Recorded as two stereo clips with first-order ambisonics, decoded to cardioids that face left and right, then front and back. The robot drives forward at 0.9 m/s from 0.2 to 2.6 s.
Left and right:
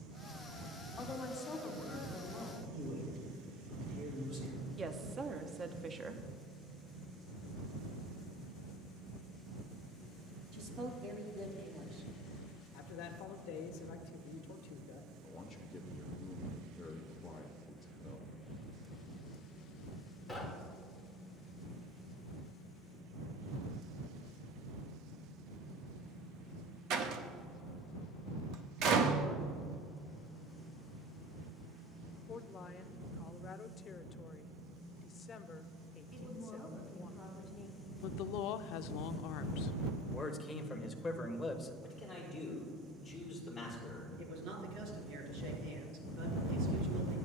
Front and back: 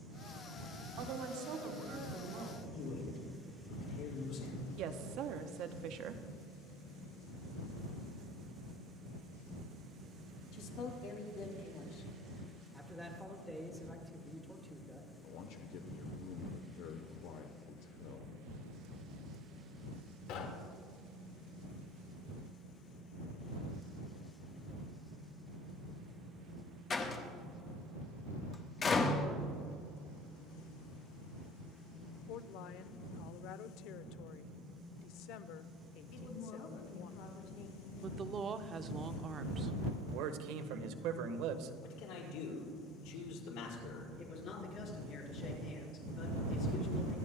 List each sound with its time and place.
1.0 s a woman speaking: 155° left, 1.3 m; by 2.6 s 170° left, 2.5 m
2.7 s a man speaking: 40° right, 5.5 m
4.8 s a woman speaking: 155° right, 0.7 m
10.5 s a woman speaking: 35° right, 2.5 m
12.7 s a man speaking: 90° left, 1.2 m
15.2 s a man speaking: 15° left, 0.9 m
20.3 s knocking: straight ahead, 1.7 m
26.9 s a door slam: 60° right, 1.1 m
32.3 s a woman speaking: 25° left, 0.6 m
36.1 s a woman speaking: 5° right, 3 m
38.0 s a woman speaking: 115° left, 0.5 m
40.1 s a man speaking: 165° left, 1.1 m
41.8 s a man speaking: 10° left, 5 m
44.2 s a man speaking: 50° right, 4 m